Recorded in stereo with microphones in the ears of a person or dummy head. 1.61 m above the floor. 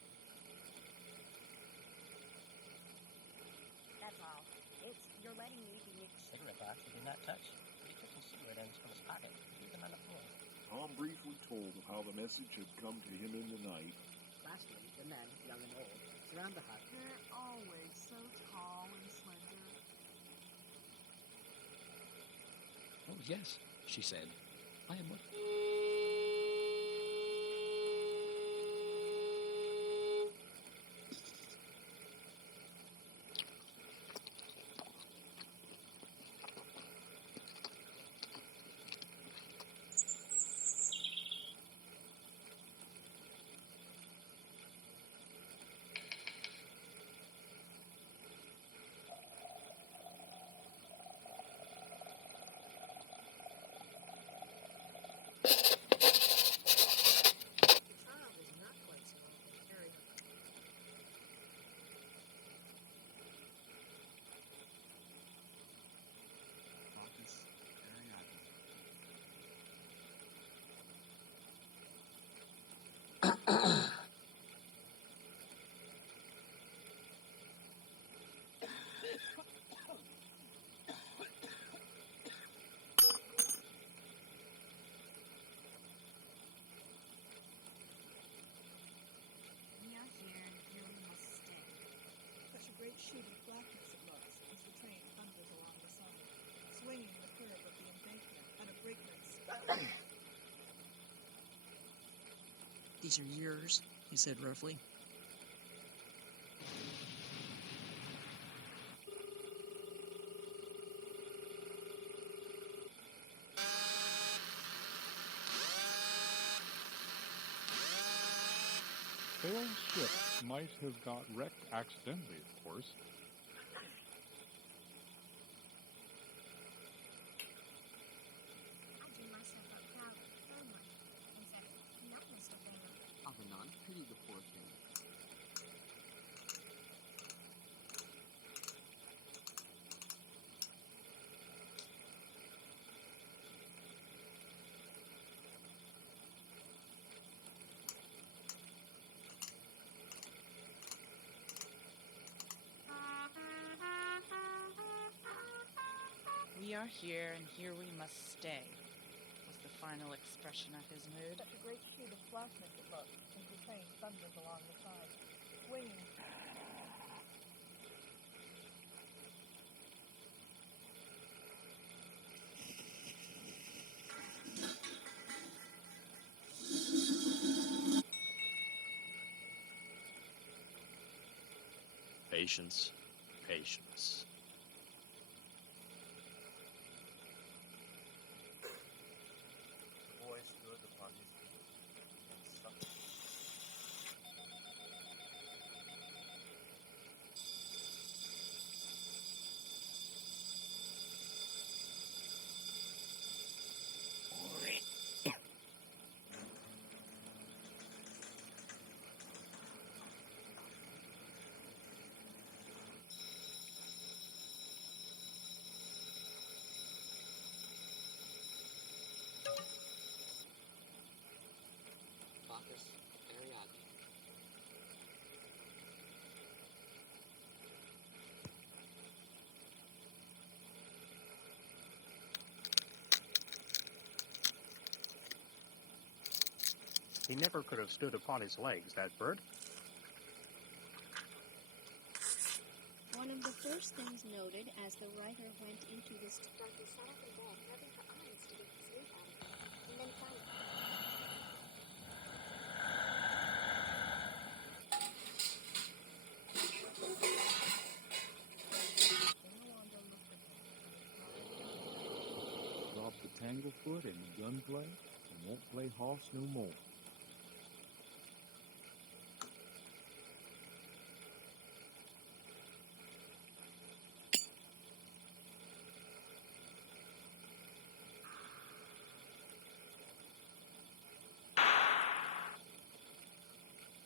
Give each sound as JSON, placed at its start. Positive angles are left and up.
{"t": 4.0, "sound": "a woman speaking", "side_deg": 10}
{"t": 6.2, "sound": "a man speaking", "side_deg": 30}
{"t": 10.7, "sound": "a man speaking", "side_deg": -10}
{"t": 14.4, "sound": "a man speaking", "side_deg": -15}
{"t": 16.9, "sound": "a woman speaking", "side_deg": -25}
{"t": 23.1, "sound": "a man speaking", "side_deg": 65}
{"t": 25.3, "sound": "a violin", "side_deg": -35}
{"t": 31.1, "sound": "writing", "side_deg": -80}
{"t": 33.4, "sound": "chewing", "side_deg": 25}
{"t": 39.9, "sound": "a bird", "side_deg": -35}
{"t": 46.0, "sound": "tapping", "side_deg": 5}
{"t": 49.1, "sound": "boiling", "side_deg": 5}
{"t": 55.4, "sound": "writing", "side_deg": 35}
{"t": 57.9, "sound": "a woman speaking", "side_deg": -85}
{"t": 60.2, "sound": "a finger snap", "side_deg": 60}
{"t": 66.9, "sound": "a man speaking", "side_deg": -65}
{"t": 73.2, "sound": "throat clearing", "side_deg": 30}
{"t": 78.6, "sound": "a cough", "side_deg": 40}
{"t": 83.0, "sound": "breaking glass", "side_deg": -15}
{"t": 89.8, "sound": "a woman speaking", "side_deg": -60}
{"t": 92.5, "sound": "a woman speaking", "side_deg": -55}
{"t": 99.5, "sound": "a sneeze", "side_deg": -15}
{"t": 103.0, "sound": "a woman speaking", "side_deg": -80}
{"t": 106.6, "sound": "an explosion", "side_deg": 65}
{"t": 109.1, "sound": "a ringtone", "side_deg": 65}
{"t": 113.6, "sound": "a phone buzzing", "side_deg": -75}
{"t": 119.4, "sound": "a man speaking", "side_deg": -10}
{"t": 123.5, "sound": "a sneeze", "side_deg": -15}
{"t": 127.4, "sound": "a clap", "side_deg": 15}
{"t": 129.0, "sound": "a woman speaking", "side_deg": -80}
{"t": 133.2, "sound": "a man speaking", "side_deg": 25}
{"t": 134.9, "sound": "cutlery clinking", "side_deg": 45}
{"t": 141.8, "sound": "a finger snap", "side_deg": 70}
{"t": 147.9, "sound": "cutlery clinking", "side_deg": 45}
{"t": 152.9, "sound": "a trumpet", "side_deg": -65}
{"t": 156.6, "sound": "a woman speaking", "side_deg": 5}
{"t": 161.4, "sound": "a woman speaking", "side_deg": 5}
{"t": 166.2, "sound": "an explosion", "side_deg": -10}
{"t": 172.4, "sound": "crumpling", "side_deg": -50}
{"t": 174.1, "sound": "dishes clattering", "side_deg": -70}
{"t": 178.1, "sound": "a bell", "side_deg": 10}
{"t": 182.3, "sound": "a man speaking", "side_deg": 85}
{"t": 188.6, "sound": "a whoosh", "side_deg": -15}
{"t": 190.1, "sound": "a man speaking", "side_deg": 10}
{"t": 192.8, "sound": "singing", "side_deg": 35}
{"t": 194.2, "sound": "a ringtone", "side_deg": 20}
{"t": 197.4, "sound": "a bell", "side_deg": -25}
{"t": 204.3, "sound": "throat clearing", "side_deg": -10}
{"t": 206.3, "sound": "a squeak", "side_deg": 60}
{"t": 213.1, "sound": "a bell", "side_deg": 25}
{"t": 219.4, "sound": "an alarm", "side_deg": 75}
{"t": 222.5, "sound": "a man speaking", "side_deg": -25}
{"t": 228.4, "sound": "a thud", "side_deg": -15}
{"t": 232.3, "sound": "a crack", "side_deg": 20}
{"t": 237.3, "sound": "a man speaking", "side_deg": 20}
{"t": 239.5, "sound": "chewing", "side_deg": -80}
{"t": 243.1, "sound": "a woman speaking", "side_deg": -45}
{"t": 246.6, "sound": "a woman speaking", "side_deg": 55}
{"t": 249.4, "sound": "breathing", "side_deg": 25}
{"t": 254.9, "sound": "dishes clattering", "side_deg": -45}
{"t": 259.4, "sound": "a woman speaking", "side_deg": 70}
{"t": 261.1, "sound": "breathing", "side_deg": -20}
{"t": 262.8, "sound": "a man speaking", "side_deg": -50}
{"t": 269.4, "sound": "tapping", "side_deg": 50}
{"t": 274.3, "sound": "breaking glass", "side_deg": -40}
{"t": 278.2, "sound": "a gunshot", "side_deg": -65}
{"t": 281.6, "sound": "a gunshot", "side_deg": 30}